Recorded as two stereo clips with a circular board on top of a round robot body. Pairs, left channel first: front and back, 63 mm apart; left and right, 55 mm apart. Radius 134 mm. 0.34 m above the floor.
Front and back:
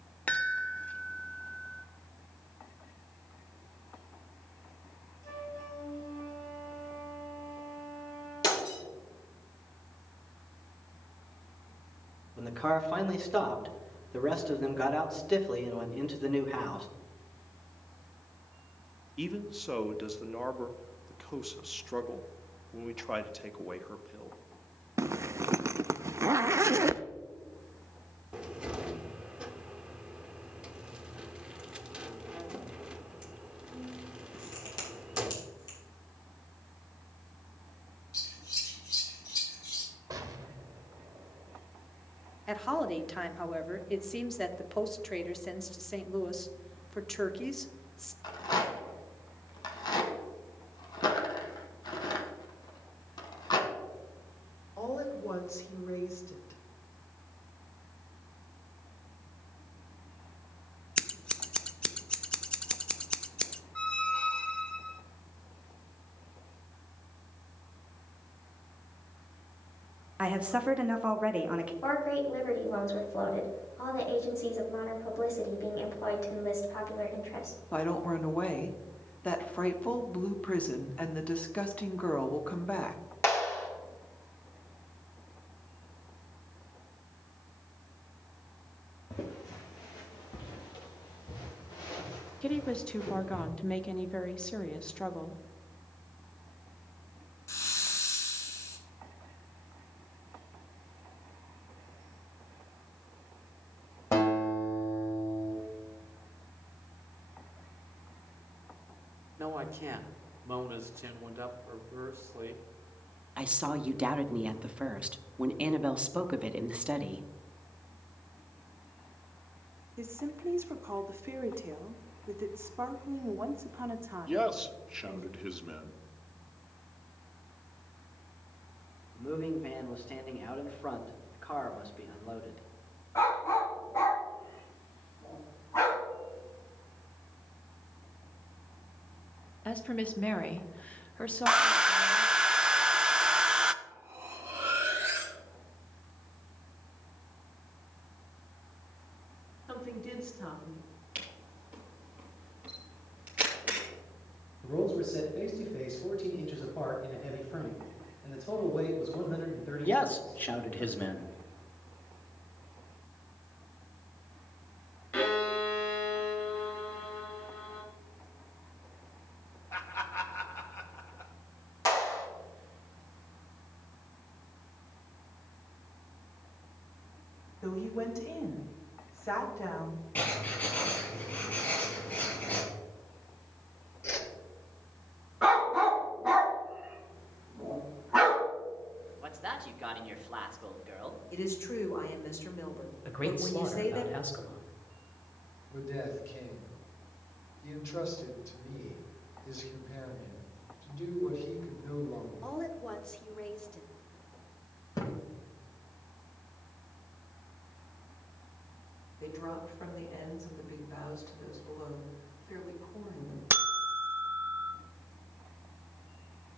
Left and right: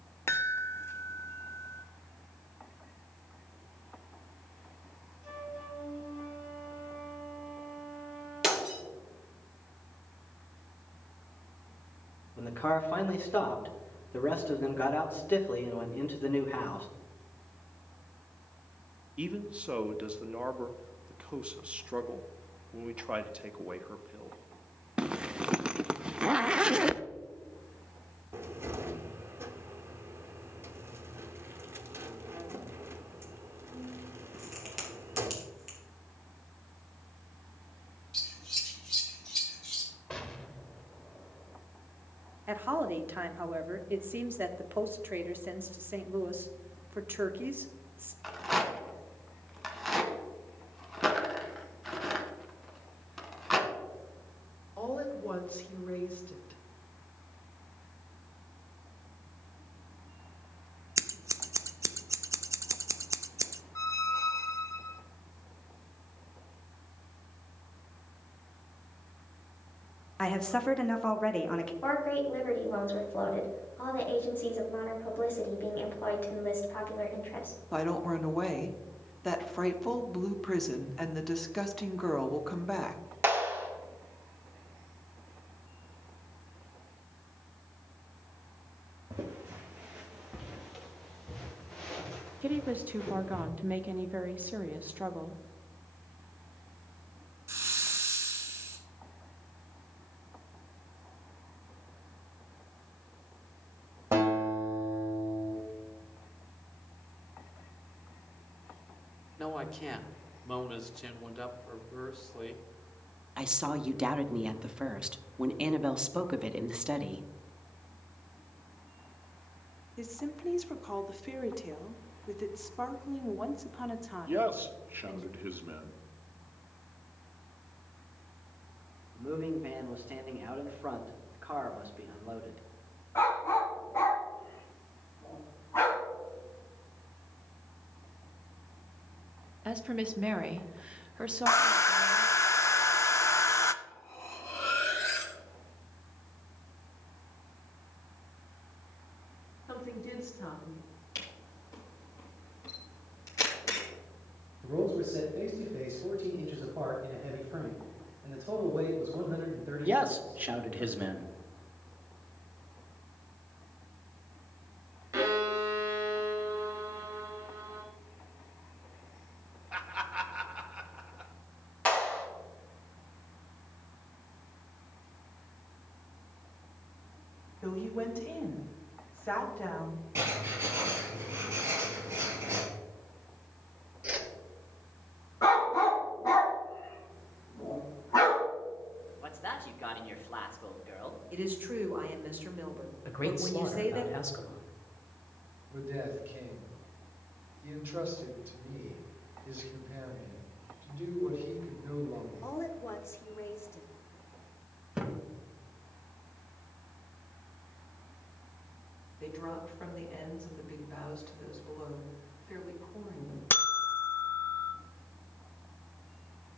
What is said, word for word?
When the car finally stopped, the rest of them got out stiffly and went into the new house. Even so does the Narber Lukosa struggle when we try to take away her pill. At holiday time, however, it seems that the post trader sends to Saint Louis for turkeys, all at once he raised it. I have suffered enough already on a... Four great Liberty loans were floated, all the agencies of modern publicity being employed to enlist popular interest. If I don't run away, that frightful blue prison and the disgusting girl will come back. Kitty was too far gone to make any very serious struggle. No, I can't. Mona's chin went up perversely. I saw you doubted me at the first, when Annabelle spoke of it in the study. His symphonies recalled the fairy tale, with its sparkling once upon a time. Yes, shouted his men. The moving van was standing out in front. The car must be unloaded. As for Miss Mary, her sorrow... Something did stop me. The rolls were set face to face, fourteen inches apart in a heavy frame, and the total weight was one hundred thirty... Yes, pounds. Shouted his men. So he went in, sat down. What's that you've got in your flask, old girl? It is true, I am Mister Milburn. A great but when you say that Ascalon, where death came, he entrusted to me, his companion, to do what he could no longer. All at once he raised it. They dropped from the ends of the big boughs to those below, fairly pouring them.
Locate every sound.
0.3 s a chime: 65° left, 0.9 m
5.2 s a flute: 20° right, 3 m
8.4 s breaking glass: 5° right, 4.5 m
12.4 s a man speaking: 85° left, 1.7 m
19.2 s a man speaking: 95° right, 0.8 m
25.0 s a zipper: 155° right, 0.5 m
28.3 s a cupboard door: 105° right, 0.9 m
34.3 s a crack: straight ahead, 3.5 m
38.1 s scissors: 10° left, 4.5 m
40.1 s an explosion: 165° left, 1.4 m
42.5 s a woman speaking: 80° right, 1.1 m
48.2 s a rattle: straight ahead, 1.3 m
54.8 s a woman speaking: 35° left, 1.8 m
61.0 s scissors: 75° right, 0.5 m
63.8 s a squeak: 75° left, 0.6 m
70.2 s a woman speaking: 150° left, 1.1 m
71.8 s a woman speaking: 40° left, 3 m
77.7 s a woman speaking: 10° left, 1.2 m
83.2 s a clap: 45° right, 2.5 m
89.1 s footsteps: 50° right, 1.6 m; by 93.4 s 20° left, 4.5 m
92.4 s a woman speaking: 65° right, 0.9 m
97.5 s a hiss: 45° right, 0.6 m
104.1 s a guitar: 45° right, 4 m
109.4 s a man speaking: 165° left, 1.3 m
113.4 s a woman speaking: 140° right, 0.9 m
120.0 s a woman speaking: straight behind, 1.1 m
124.3 s a man speaking: 105° right, 1.0 m
129.2 s a man speaking: 50° right, 1.8 m
133.2 s a dog barking: 50° left, 1.9 m
139.7 s a woman speaking: 45° right, 1.1 m
141.5 s a hair dryer: 105° left, 0.5 m
143.8 s cutlery clinking: 130° left, 2.5 m
149.7 s a woman speaking: 75° left, 3.5 m
151.2 s a camera shutter: 115° left, 3 m
154.6 s a man speaking: 60° right, 2.5 m
159.8 s a man speaking: 45° right, 1.5 m
165.1 s a violin: 55° right, 2.5 m
169.7 s laughter: 25° right, 1.8 m
171.8 s a clap: 25° left, 5.5 m
177.6 s a woman speaking: 40° left, 3 m
180.2 s writing: 55° right, 4.5 m
184.0 s a whoosh: 30° right, 2.0 m
185.4 s a dog barking: 100° left, 2.5 m
189.2 s a man speaking: 115° left, 1.8 m
191.3 s a woman speaking: 40° right, 1.5 m
193.1 s a man speaking: 65° left, 2 m
195.7 s a man speaking: 35° right, 3 m
202.4 s a woman speaking: 75° left, 1.3 m
204.9 s a thud: 15° right, 1.7 m
209.2 s a woman speaking: 25° left, 4.5 m
213.5 s a buzzer: 135° left, 0.7 m